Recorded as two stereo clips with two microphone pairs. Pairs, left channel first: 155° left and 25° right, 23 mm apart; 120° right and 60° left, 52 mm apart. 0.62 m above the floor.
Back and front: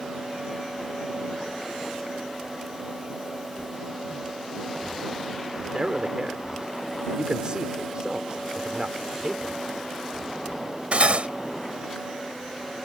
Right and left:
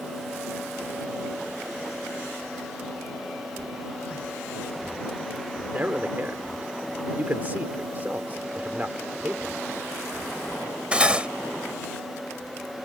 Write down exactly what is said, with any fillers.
They don't really care. You can see for yourself if it's not paper.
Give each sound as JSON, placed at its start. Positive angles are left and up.
{"t": 5.7, "sound": "a man speaking", "azimuth_deg": 10}
{"t": 10.9, "sound": "cutlery clinking", "azimuth_deg": -5}